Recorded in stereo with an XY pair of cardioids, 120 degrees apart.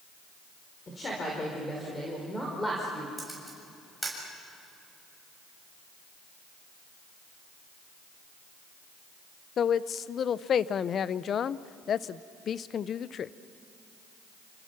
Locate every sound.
0.9 s a woman speaking: 30° left, 4.5 m; by 3.1 s 10° left, 5 m
3.2 s a camera shutter: 5° right, 7.5 m
9.6 s a woman speaking: 45° left, 0.7 m